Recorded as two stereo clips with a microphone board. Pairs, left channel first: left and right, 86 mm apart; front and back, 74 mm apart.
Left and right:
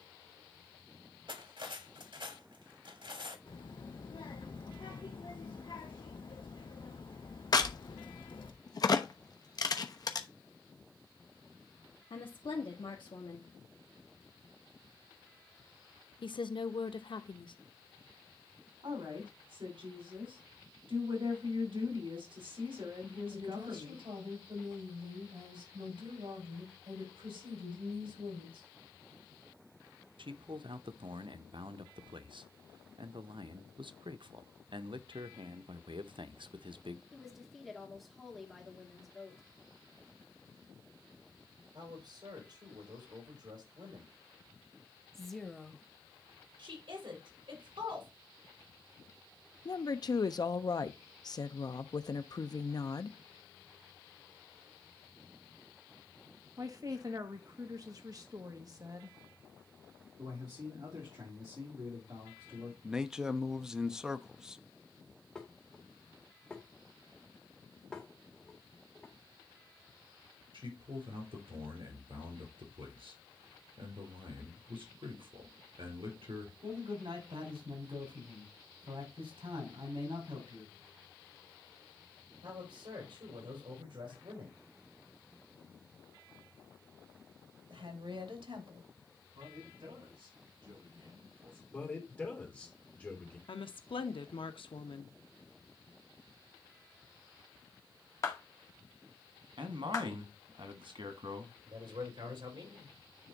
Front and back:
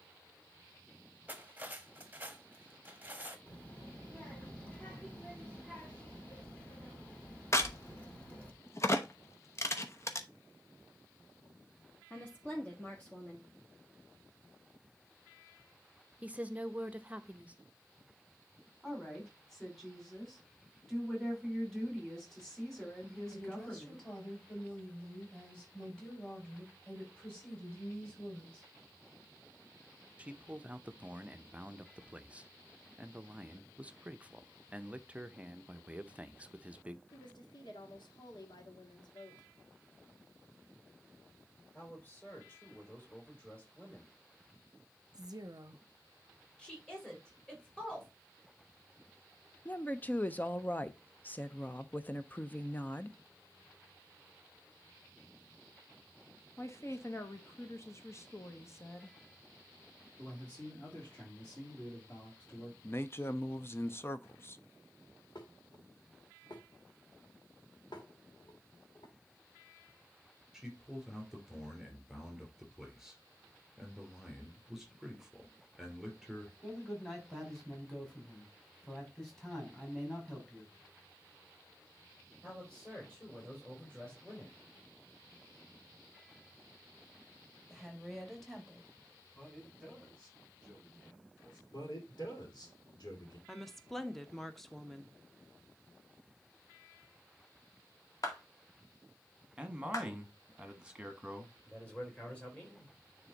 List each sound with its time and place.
1.3 s cutlery clinking: 115° right, 1.1 m
3.5 s a child speaking: 70° left, 2.5 m
7.5 s a crack: 50° left, 0.9 m
12.1 s a woman speaking: 70° left, 1.6 m
16.2 s a woman speaking: 110° left, 0.7 m
18.8 s a woman speaking: 85° right, 4 m
23.3 s a woman speaking: 80° right, 5.5 m
30.2 s a man speaking: 110° right, 0.6 m
37.1 s a woman speaking: straight ahead, 2 m
41.7 s a man speaking: 65° right, 5 m
45.1 s a woman speaking: 175° left, 0.6 m
46.6 s a woman speaking: 80° right, 3 m
49.6 s a woman speaking: 60° left, 0.6 m
56.6 s a woman speaking: 50° right, 1.0 m
60.2 s a man speaking: 60° right, 2.5 m
62.8 s a man speaking: 15° right, 0.6 m
65.3 s dishes clattering: 10° left, 2 m
70.5 s a man speaking: 95° right, 3.5 m
76.6 s a man speaking: 85° right, 4.5 m
82.4 s a man speaking: 80° right, 3.5 m
87.7 s a woman speaking: 85° right, 2 m
89.3 s a man speaking: 80° right, 6 m
91.7 s a man speaking: 20° left, 2.5 m
93.5 s a woman speaking: 85° left, 1.0 m
98.2 s a clap: 40° left, 1.7 m
99.6 s a man speaking: 105° right, 1.6 m
101.7 s a man speaking: 75° right, 4 m